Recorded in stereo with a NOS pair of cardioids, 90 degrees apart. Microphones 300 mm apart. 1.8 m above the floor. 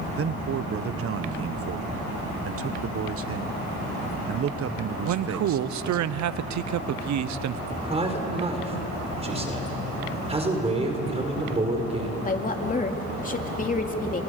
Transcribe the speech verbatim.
Then poor Brother John came forward and took the boy's head and looked up into his when face. When cool, stir in half a teacup of yeast and... Half, half, she said, has a way of coming aboard again. By what mirth should spirits be made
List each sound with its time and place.
0.2 s a man speaking: 50° right, 1.4 m
5.0 s a man speaking: 65° right, 1.0 m
7.7 s a man speaking: 20° right, 5 m
12.2 s a woman speaking: 30° left, 3 m